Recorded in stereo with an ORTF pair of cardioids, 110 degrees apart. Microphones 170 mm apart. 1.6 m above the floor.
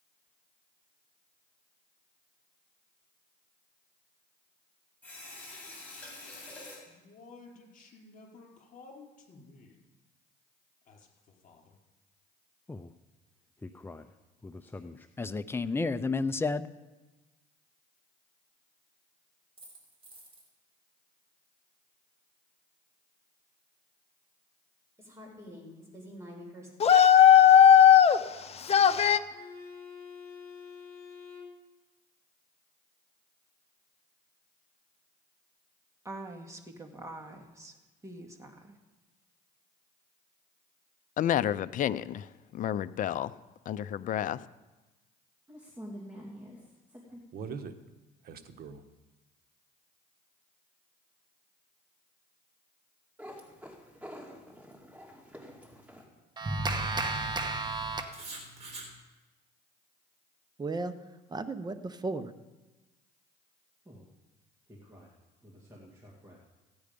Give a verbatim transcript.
Why did she never come to me? Asked the father. Oh, he cried with a sudden sh- As they came near, the men said, His heart beating, his busy mind rehearsing. Woo! Stop it! I speak of eyes, these eyes. A matter of opinion, murmured Belle under her breath. What a splendid man he is, said Prince. What is it? Asked the girl. Well, I've been wet before. Oh, he cried with a sudden sharp breath.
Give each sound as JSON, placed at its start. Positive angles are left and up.
{"t": 5.0, "sound": "a running tap", "azimuth_deg": 10, "distance_m": 7.5}
{"t": 6.9, "sound": "a man speaking", "azimuth_deg": 50, "distance_m": 4.5}
{"t": 12.7, "sound": "a man speaking", "azimuth_deg": 10, "distance_m": 0.5}
{"t": 15.2, "sound": "a man speaking", "azimuth_deg": 15, "distance_m": 0.6}
{"t": 19.6, "sound": "a dropped coin", "azimuth_deg": -35, "distance_m": 3.5}
{"t": 25.0, "sound": "a woman speaking", "azimuth_deg": -15, "distance_m": 5.5}
{"t": 26.8, "sound": "a shout", "azimuth_deg": 35, "distance_m": 0.9}
{"t": 29.3, "sound": "a violin", "azimuth_deg": 15, "distance_m": 3.0}
{"t": 36.0, "sound": "a woman speaking", "azimuth_deg": -20, "distance_m": 1.9}
{"t": 41.2, "sound": "a woman speaking", "azimuth_deg": 50, "distance_m": 0.5}
{"t": 45.5, "sound": "a woman speaking", "azimuth_deg": -10, "distance_m": 2.5}
{"t": 47.3, "sound": "a man speaking", "azimuth_deg": -65, "distance_m": 1.2}
{"t": 53.2, "sound": "a cat meowing", "azimuth_deg": -10, "distance_m": 2.5}
{"t": 56.4, "sound": "a clap", "azimuth_deg": -25, "distance_m": 1.1}
{"t": 58.1, "sound": "writing", "azimuth_deg": -40, "distance_m": 3.5}
{"t": 60.6, "sound": "a man speaking", "azimuth_deg": -25, "distance_m": 0.9}
{"t": 63.9, "sound": "a man speaking", "azimuth_deg": -15, "distance_m": 2.0}